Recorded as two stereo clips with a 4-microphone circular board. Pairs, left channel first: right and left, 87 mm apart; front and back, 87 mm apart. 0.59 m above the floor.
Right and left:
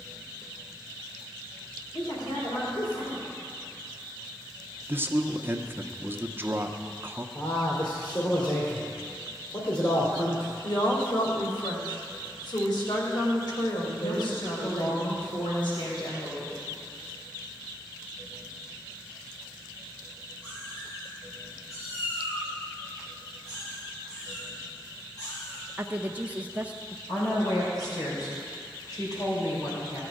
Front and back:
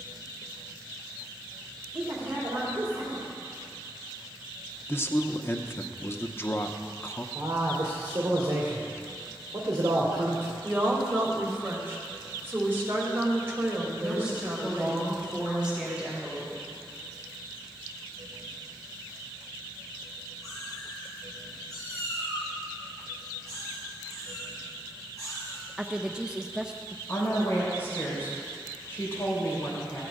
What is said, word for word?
This little infant was the drop caught. Ah, this civilization. What does it all come to? We all felt refreshed, so we started on the trail to discover the long forest-gate antelope. After the juice is best. On our way upstairs, she told me what had happened.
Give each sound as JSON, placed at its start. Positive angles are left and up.
{"t": 1.9, "sound": "a woman speaking", "azimuth_deg": -115, "distance_m": 2.5}
{"t": 4.9, "sound": "a man speaking", "azimuth_deg": 45, "distance_m": 0.8}
{"t": 7.3, "sound": "a man speaking", "azimuth_deg": -125, "distance_m": 2.0}
{"t": 10.6, "sound": "a woman speaking", "azimuth_deg": -115, "distance_m": 2.5}
{"t": 14.0, "sound": "a woman speaking", "azimuth_deg": -100, "distance_m": 3.5}
{"t": 20.4, "sound": "a cat meowing", "azimuth_deg": -50, "distance_m": 5.0}
{"t": 25.8, "sound": "a woman speaking", "azimuth_deg": 115, "distance_m": 0.6}
{"t": 27.1, "sound": "a woman speaking", "azimuth_deg": -60, "distance_m": 3.0}